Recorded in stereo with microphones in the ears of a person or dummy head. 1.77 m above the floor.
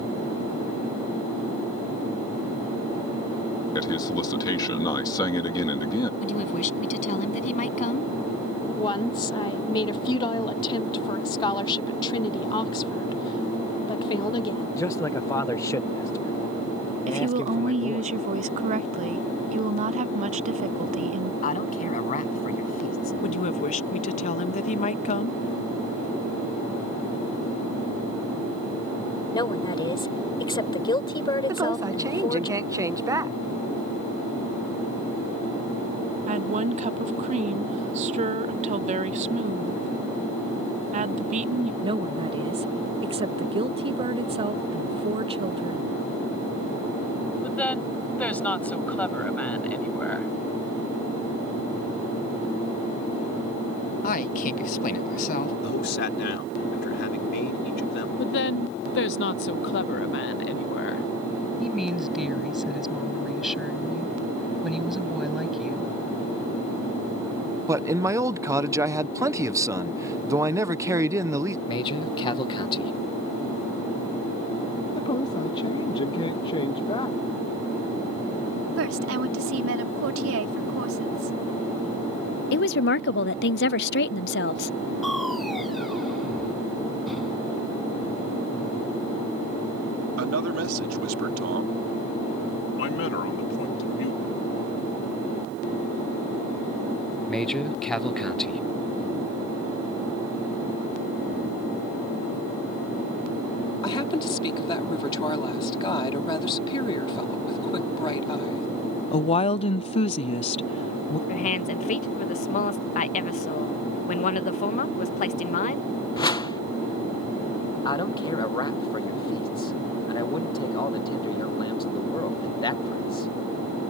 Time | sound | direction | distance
3.8 | a man speaking | 20° left (ahead or behind) | ?
6.2 | a woman speaking | 40° left (ahead or behind) | ?
8.8 | a woman speaking | 25° left (ahead or behind) | ?
14.8 | a man speaking | 20° left (ahead or behind) | ?
17.1 | a woman speaking | 40° right (ahead or behind) | ?
21.4 | a man speaking | 45° left (ahead or behind) | ?
23.2 | a woman speaking | 40° left (ahead or behind) | ?
29.3 | a woman speaking | 25° left (ahead or behind) | ?
31.5 | a woman speaking | 15° right (ahead or behind) | ?
36.3 | a woman speaking | 35° right (ahead or behind) | ?
41.8 | a woman speaking | 30° right (ahead or behind) | ?
47.4 | a woman speaking | 10° left (ahead or behind) | ?
54.0 | a man speaking | 45° left (ahead or behind) | ?
55.6 | a man speaking | 60° left (ahead or behind) | ?
58.2 | a woman speaking | 60° left (ahead or behind) | ?
61.6 | a woman speaking | centre (ahead or behind) | ?
67.7 | a man speaking | 15° right (ahead or behind) | ?
71.7 | a man speaking | 25° left (ahead or behind) | ?
75.0 | a woman speaking | 30° left (ahead or behind) | ?
78.8 | a woman speaking | 80° right | ?
82.5 | a woman speaking | 60° left (ahead or behind) | ?
85.0 | crushing | centre (ahead or behind) | ?
90.2 | a man speaking | 80° right | ?
92.8 | a man speaking | 70° left (ahead or behind) | ?
97.3 | a man speaking | centre (ahead or behind) | ?
103.8 | a woman speaking | 25° left (ahead or behind) | ?
109.1 | a woman speaking | 35° left (ahead or behind) | ?
111.3 | a woman speaking | 45° left (ahead or behind) | ?
116.2 | a whoosh | 25° left (ahead or behind) | ?
117.8 | a man speaking | 25° left (ahead or behind) | ?